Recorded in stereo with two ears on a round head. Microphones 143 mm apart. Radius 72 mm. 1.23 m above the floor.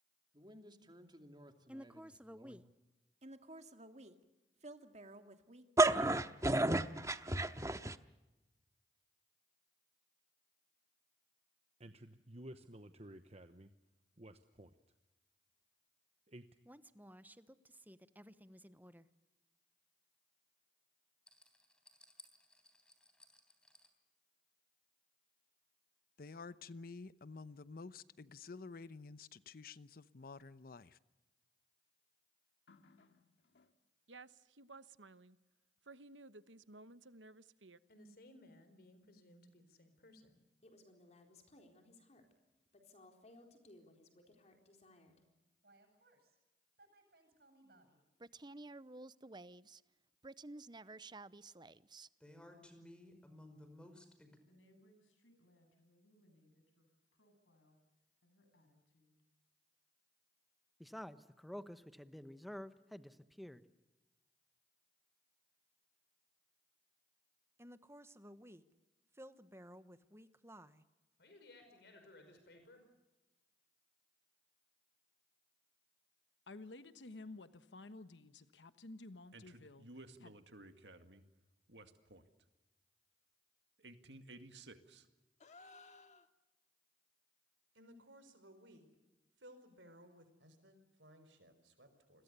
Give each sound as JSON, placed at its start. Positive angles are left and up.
{"t": 0.3, "sound": "a man speaking", "side_deg": -25, "distance_m": 2.5}
{"t": 1.7, "sound": "a woman speaking", "side_deg": -5, "distance_m": 0.5}
{"t": 3.2, "sound": "a woman speaking", "side_deg": -45, "distance_m": 2.0}
{"t": 5.8, "sound": "a dog barking", "side_deg": -20, "distance_m": 0.8}
{"t": 11.8, "sound": "a man speaking", "side_deg": -40, "distance_m": 1.0}
{"t": 16.6, "sound": "a woman speaking", "side_deg": -10, "distance_m": 1.1}
{"t": 21.3, "sound": "a rattle", "side_deg": 5, "distance_m": 3.5}
{"t": 26.2, "sound": "a woman speaking", "side_deg": 60, "distance_m": 0.9}
{"t": 32.7, "sound": "a running tap", "side_deg": 80, "distance_m": 1.9}
{"t": 34.1, "sound": "a woman speaking", "side_deg": -85, "distance_m": 1.1}
{"t": 37.9, "sound": "a woman speaking", "side_deg": 65, "distance_m": 4.0}
{"t": 40.6, "sound": "a woman speaking", "side_deg": 40, "distance_m": 4.0}
{"t": 45.6, "sound": "a woman speaking", "side_deg": -65, "distance_m": 9.0}
{"t": 48.2, "sound": "a woman speaking", "side_deg": -25, "distance_m": 0.7}
{"t": 52.2, "sound": "a woman speaking", "side_deg": 5, "distance_m": 5.5}
{"t": 54.5, "sound": "a woman speaking", "side_deg": 90, "distance_m": 8.0}
{"t": 60.8, "sound": "a man speaking", "side_deg": 0, "distance_m": 1.1}
{"t": 67.6, "sound": "a woman speaking", "side_deg": -15, "distance_m": 1.2}
{"t": 71.2, "sound": "a man speaking", "side_deg": 70, "distance_m": 5.5}
{"t": 76.5, "sound": "a woman speaking", "side_deg": 80, "distance_m": 1.3}
{"t": 79.3, "sound": "a man speaking", "side_deg": -75, "distance_m": 2.0}
{"t": 85.4, "sound": "a gasp", "side_deg": 45, "distance_m": 1.5}
{"t": 87.8, "sound": "a woman speaking", "side_deg": -85, "distance_m": 5.5}
{"t": 90.4, "sound": "a man speaking", "side_deg": -85, "distance_m": 5.0}